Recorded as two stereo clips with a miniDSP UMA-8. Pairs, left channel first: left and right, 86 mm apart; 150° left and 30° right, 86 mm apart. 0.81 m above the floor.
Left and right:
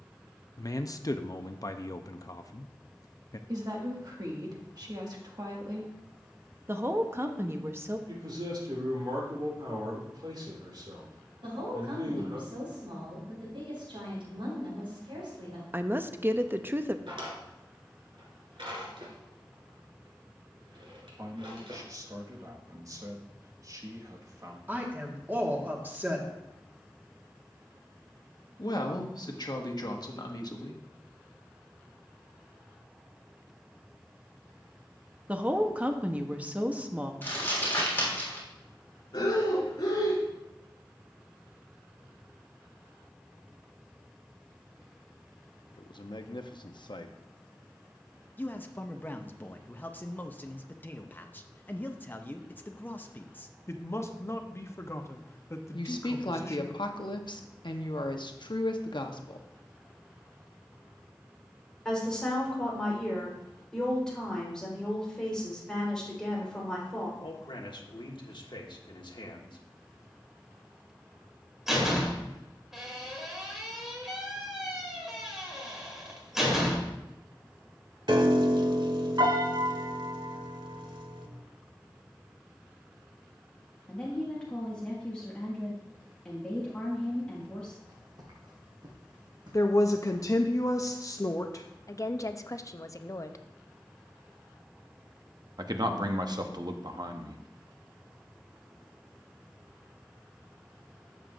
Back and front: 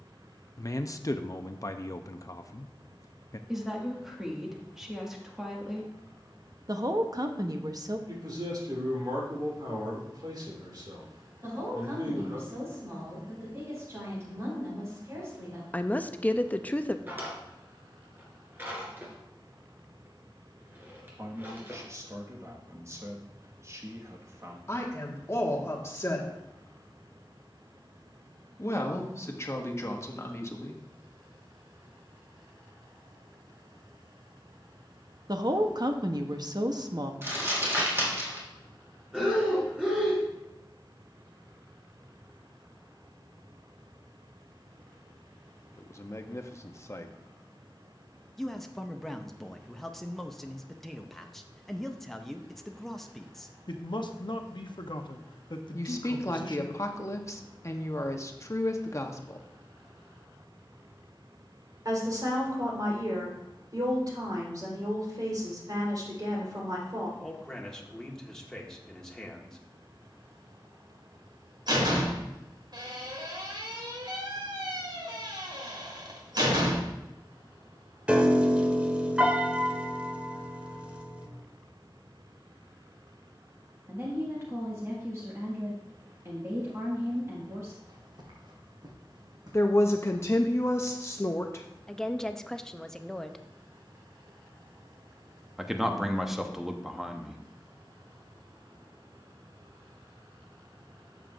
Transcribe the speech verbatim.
The man stood a moment by the open coffin. Is that your creed? She asked quietly. The whole company were so... She possessed a remarkable power of placing herself. The whole company was so small that the biggest giant among them was scarcely up. I must get at the truth of... Finally, she started up and said she had found... I am all upset. Well, said Charlie Johnson uneasily. The whole company were so small. A magnificent sight. You ask Farmer Brown's boy, who helps him most in his potato patch, and he'll tell you it's the grosbeaks. It must not be forgotten that the... You speak like the apocalypse, and you are as true as the gospel. As the sound caught my ear, the old times and the old faces vanished again from my thought. Paul Prentice leaned his face in his hands. And then he let call his nephew Sir Andred, and bade arm him and horse. There was a continuous snort. Again Jed's question was ignored. I could not bring myself to look behind me.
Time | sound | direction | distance
0.6 | a man speaking | 115° left | 0.5 m
3.5 | a woman speaking | 115° right | 1.5 m
6.7 | a woman speaking | 40° right | 0.8 m
8.1 | a man speaking | 60° right | 3 m
11.4 | a woman speaking | 90° right | 5.5 m
15.7 | a woman speaking | 145° right | 0.5 m
17.1 | a drawer | 95° right | 2.5 m
21.2 | a man speaking | 65° right | 1.3 m
24.7 | a woman speaking | 155° right | 1.5 m
28.6 | a woman speaking | 100° left | 1.2 m
35.3 | a woman speaking | 20° right | 0.8 m
37.2 | crumpling | 30° left | 3 m
39.1 | breathing | 50° left | 4.5 m
45.8 | a man speaking | 100° left | 0.8 m
48.4 | a man speaking | 65° left | 0.6 m
53.7 | a man speaking | 145° left | 0.8 m
55.7 | a woman speaking | 100° left | 1.0 m
61.9 | a woman speaking | 10° left | 3.5 m
67.2 | a man speaking | 65° left | 1.5 m
71.7 | a door slam | 5° right | 2.5 m
78.1 | a piano | 105° right | 0.8 m
83.9 | a woman speaking | 15° left | 1.5 m
87.8 | footsteps | 50° right | 2 m
89.5 | a woman speaking | 110° left | 0.5 m
91.9 | a woman speaking | 70° left | 0.6 m
95.6 | a man speaking | 115° right | 0.9 m